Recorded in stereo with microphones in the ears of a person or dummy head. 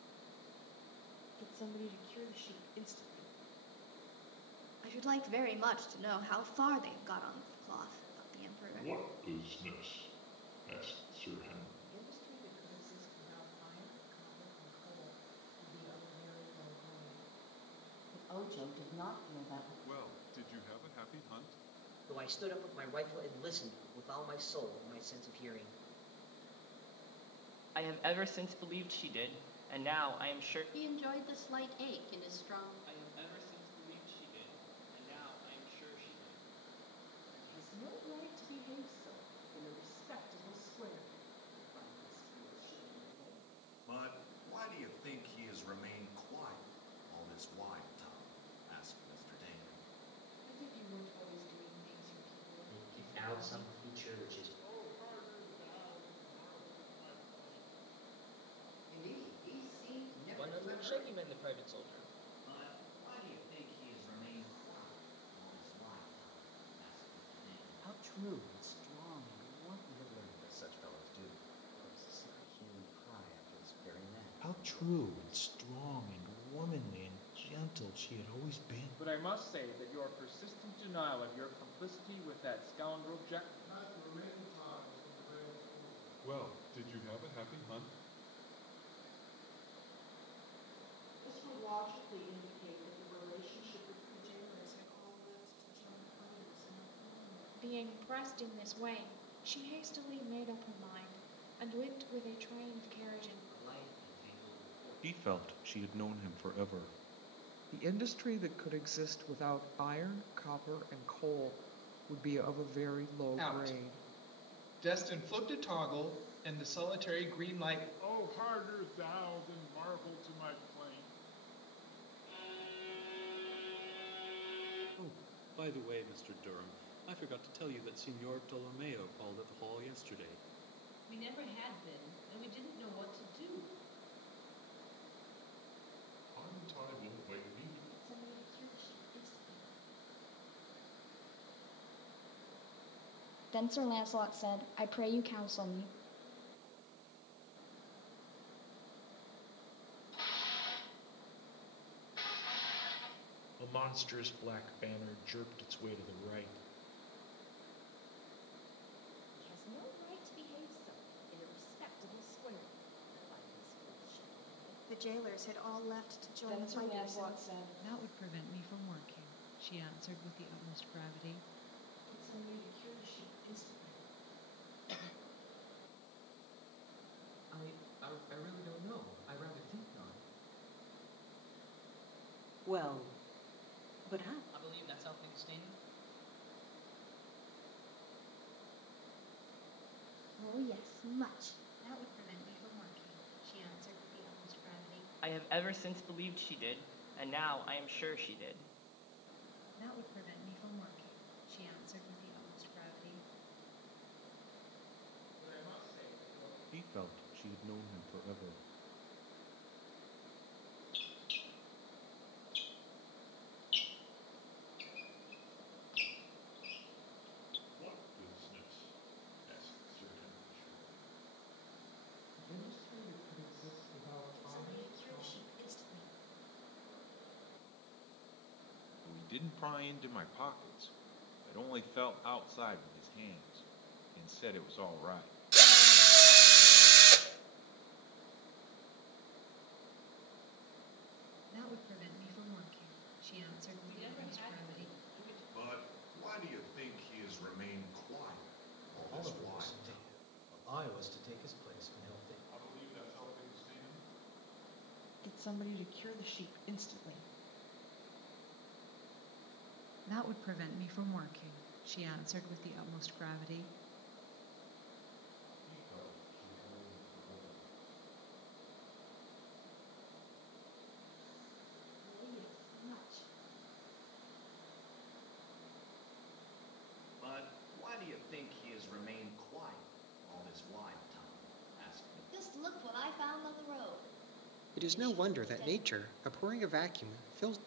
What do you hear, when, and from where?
1.4 s a woman speaking: 30° left (ahead or behind), 2 m; by 3.4 s 65° left (ahead or behind), 1.9 m
4.8 s a woman speaking: 60° right (ahead or behind), 1.0 m
8.7 s a man speaking: centre (ahead or behind), 9 m
11.8 s a woman speaking: 15° right (ahead or behind), 3 m
18.1 s a woman speaking: 20° left (ahead or behind), 3 m
19.8 s a man speaking: 70° left (ahead or behind), 0.9 m
22.1 s a man speaking: 5° right (ahead or behind), 2 m
27.8 s a woman speaking: 15° right (ahead or behind), 1.0 m
30.7 s a woman speaking: 80° left, 2 m
32.9 s a woman speaking: 15° right (ahead or behind), 6.5 m
37.4 s a woman speaking: 15° left (ahead or behind), 7 m
43.9 s a man speaking: 75° left (ahead or behind), 2.5 m
50.5 s a woman speaking: 45° left (ahead or behind), 6.5 m
52.7 s a man speaking: 20° right (ahead or behind), 5.5 m
54.6 s a man speaking: 20° left (ahead or behind), 9.5 m
58.9 s a man speaking: 80° left, 9 m
60.4 s a man speaking: 30° right (ahead or behind), 1.5 m
62.4 s a man speaking: 60° left (ahead or behind), 6 m
67.8 s a man speaking: 15° right (ahead or behind), 0.9 m
69.9 s a man speaking: 20° left (ahead or behind), 2 m
74.4 s a man speaking: 35° left (ahead or behind), 1.0 m
79.0 s a woman speaking: 20° left (ahead or behind), 0.9 m
83.5 s a man speaking: 80° left, 5 m
86.2 s a man speaking: 5° left (ahead or behind), 1.5 m
91.2 s a woman speaking: 30° left (ahead or behind), 10 m
94.1 s a woman speaking: 75° left (ahead or behind), 6 m
97.5 s a woman speaking: 40° right (ahead or behind), 2.5 m
103.5 s a man speaking: 65° left (ahead or behind), 7 m
105.0 s a man speaking: 45° right (ahead or behind), 0.7 m
107.7 s a woman speaking: 50° right (ahead or behind), 0.7 m
113.4 s a woman speaking: centre (ahead or behind), 3.5 m
118.0 s a man speaking: 70° left (ahead or behind), 1.2 m
122.3 s a violin: 35° left (ahead or behind), 9.5 m
125.0 s a man speaking: 45° right (ahead or behind), 1.0 m
131.1 s a woman speaking: 40° left (ahead or behind), 4.5 m
136.3 s a man speaking: 30° right (ahead or behind), 4.5 m
137.9 s a woman speaking: 20° left (ahead or behind), 8 m
143.5 s a woman speaking: 25° left (ahead or behind), 0.8 m
150.1 s dishes clattering: 20° left (ahead or behind), 1.0 m
153.6 s a man speaking: 60° left (ahead or behind), 1.5 m
159.3 s a woman speaking: 35° left (ahead or behind), 1.4 m
164.9 s a woman speaking: 80° left, 1.7 m
166.5 s a woman speaking: 10° left (ahead or behind), 4.5 m
167.8 s a woman speaking: 50° left (ahead or behind), 0.7 m
172.1 s a woman speaking: 75° left (ahead or behind), 9 m
174.9 s a cough: 65° left (ahead or behind), 1.3 m
177.5 s a man speaking: 15° right (ahead or behind), 3.5 m
182.7 s a woman speaking: 10° right (ahead or behind), 1.2 m
184.5 s a man speaking: 25° right (ahead or behind), 2.5 m
190.4 s a woman speaking: 65° right (ahead or behind), 0.8 m
191.8 s a woman speaking: 5° left (ahead or behind), 3 m
195.2 s a woman speaking: 10° left (ahead or behind), 0.8 m
199.8 s a woman speaking: 50° left (ahead or behind), 2 m
205.4 s a woman speaking: 85° left, 4.5 m
206.7 s a man speaking: 45° right (ahead or behind), 0.6 m
210.9 s a squeak: 40° left (ahead or behind), 0.9 m
217.7 s a man speaking: 45° left (ahead or behind), 6.5 m
222.4 s a woman speaking: 30° left (ahead or behind), 3 m
224.3 s a woman speaking: 85° left, 4.5 m
229.1 s a man speaking: 25° left (ahead or behind), 0.7 m
235.5 s a drill: 50° right (ahead or behind), 0.8 m
241.5 s a woman speaking: 45° right (ahead or behind), 2 m
243.9 s a woman speaking: 30° left (ahead or behind), 8.5 m
245.5 s a man speaking: 65° left (ahead or behind), 5 m
249.0 s a man speaking: 15° right (ahead or behind), 2.5 m
252.5 s a man speaking: 5° right (ahead or behind), 4 m
255.2 s a woman speaking: 25° left (ahead or behind), 1.0 m
260.1 s a woman speaking: 70° right (ahead or behind), 0.9 m
265.7 s a man speaking: 30° left (ahead or behind), 4 m
272.0 s a woman speaking: 45° left (ahead or behind), 9 m
277.2 s a man speaking: 5° left (ahead or behind), 8 m
282.3 s a woman speaking: 30° right (ahead or behind), 3.5 m
284.8 s a man speaking: 45° right (ahead or behind), 0.5 m